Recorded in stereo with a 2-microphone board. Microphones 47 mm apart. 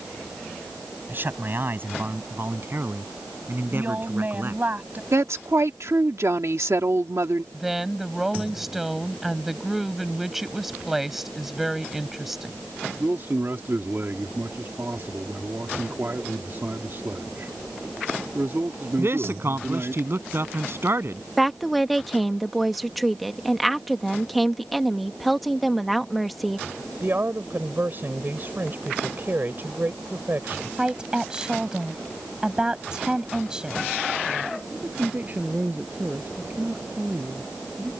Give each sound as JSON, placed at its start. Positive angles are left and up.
{"t": 1.1, "sound": "a man speaking", "side_deg": -45}
{"t": 3.7, "sound": "a woman speaking", "side_deg": -40}
{"t": 5.1, "sound": "a woman speaking", "side_deg": -90}
{"t": 7.5, "sound": "a woman speaking", "side_deg": -5}
{"t": 13.0, "sound": "a man speaking", "side_deg": -55}
{"t": 19.0, "sound": "a man speaking", "side_deg": -60}
{"t": 21.4, "sound": "a woman speaking", "side_deg": 0}
{"t": 27.0, "sound": "a woman speaking", "side_deg": -45}
{"t": 30.8, "sound": "a woman speaking", "side_deg": -20}
{"t": 34.7, "sound": "a woman speaking", "side_deg": -35}